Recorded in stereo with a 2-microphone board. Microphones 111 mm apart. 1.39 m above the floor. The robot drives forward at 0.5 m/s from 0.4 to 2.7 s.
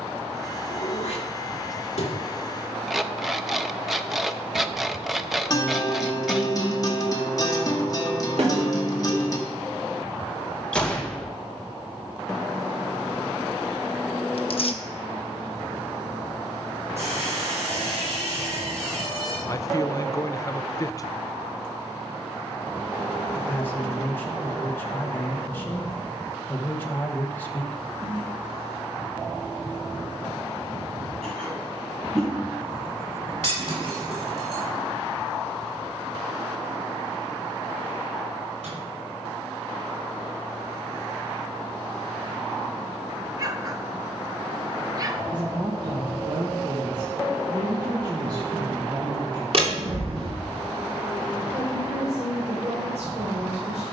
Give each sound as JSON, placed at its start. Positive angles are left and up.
{"t": 0.7, "sound": "throat clearing", "side_deg": 70, "distance_m": 2.0}
{"t": 2.9, "sound": "an alarm clock", "side_deg": -5, "distance_m": 0.7}
{"t": 5.5, "sound": "a guitar", "side_deg": 35, "distance_m": 1.7}
{"t": 8.4, "sound": "a snare drum", "side_deg": -65, "distance_m": 4.5}
{"t": 10.7, "sound": "a gunshot", "side_deg": 10, "distance_m": 1.7}
{"t": 14.4, "sound": "tearing paper", "side_deg": 60, "distance_m": 1.0}
{"t": 17.0, "sound": "a squeak", "side_deg": -80, "distance_m": 6.0}
{"t": 19.5, "sound": "a man speaking", "side_deg": 30, "distance_m": 0.6}
{"t": 23.4, "sound": "a man speaking", "side_deg": 20, "distance_m": 1.3}
{"t": 28.0, "sound": "a toilet flushing", "side_deg": -65, "distance_m": 4.5}
{"t": 33.4, "sound": "breaking glass", "side_deg": -65, "distance_m": 5.0}
{"t": 38.6, "sound": "a microwave", "side_deg": -85, "distance_m": 5.5}
{"t": 43.4, "sound": "an explosion", "side_deg": -35, "distance_m": 0.8}
{"t": 45.3, "sound": "a woman speaking", "side_deg": -40, "distance_m": 1.9}
{"t": 49.5, "sound": "a door slam", "side_deg": -60, "distance_m": 2.5}
{"t": 51.5, "sound": "a woman speaking", "side_deg": -75, "distance_m": 5.5}